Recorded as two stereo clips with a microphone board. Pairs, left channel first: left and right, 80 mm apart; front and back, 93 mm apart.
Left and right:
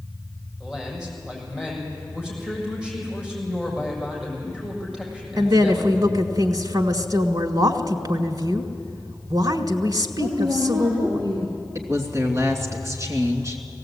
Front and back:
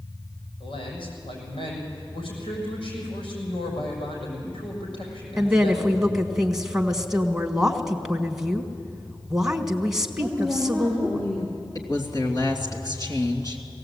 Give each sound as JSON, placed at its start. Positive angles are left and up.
{"t": 0.6, "sound": "a man speaking", "azimuth_deg": -5, "distance_m": 7.0}
{"t": 5.4, "sound": "a woman speaking", "azimuth_deg": -95, "distance_m": 1.7}
{"t": 10.2, "sound": "a woman speaking", "azimuth_deg": -60, "distance_m": 3.5}
{"t": 11.8, "sound": "a woman speaking", "azimuth_deg": -45, "distance_m": 3.0}